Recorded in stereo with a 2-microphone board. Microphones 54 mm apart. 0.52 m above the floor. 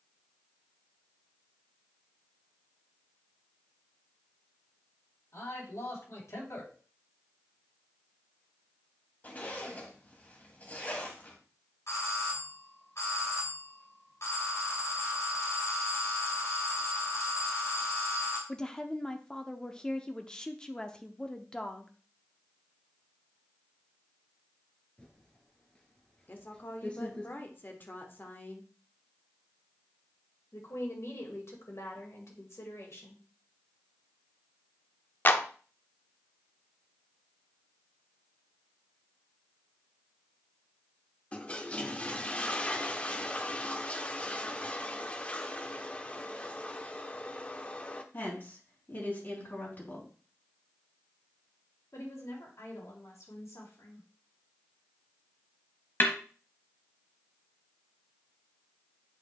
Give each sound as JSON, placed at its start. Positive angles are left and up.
{"t": 5.3, "sound": "a man speaking", "side_deg": 70, "distance_m": 4.0}
{"t": 9.2, "sound": "a zipper", "side_deg": 30, "distance_m": 1.6}
{"t": 11.9, "sound": "a doorbell", "side_deg": 60, "distance_m": 3.5}
{"t": 18.5, "sound": "a woman speaking", "side_deg": 15, "distance_m": 0.7}
{"t": 25.0, "sound": "typing on a keyboard", "side_deg": 25, "distance_m": 1.6}
{"t": 26.3, "sound": "a woman speaking", "side_deg": 40, "distance_m": 1.1}
{"t": 30.5, "sound": "a woman speaking", "side_deg": 60, "distance_m": 2.5}
{"t": 35.2, "sound": "a clap", "side_deg": 40, "distance_m": 0.6}
{"t": 41.3, "sound": "a toilet flushing", "side_deg": 25, "distance_m": 0.7}
{"t": 48.1, "sound": "a woman speaking", "side_deg": 40, "distance_m": 3.5}
{"t": 51.9, "sound": "a woman speaking", "side_deg": 75, "distance_m": 4.0}
{"t": 56.0, "sound": "a snare drum", "side_deg": 45, "distance_m": 1.1}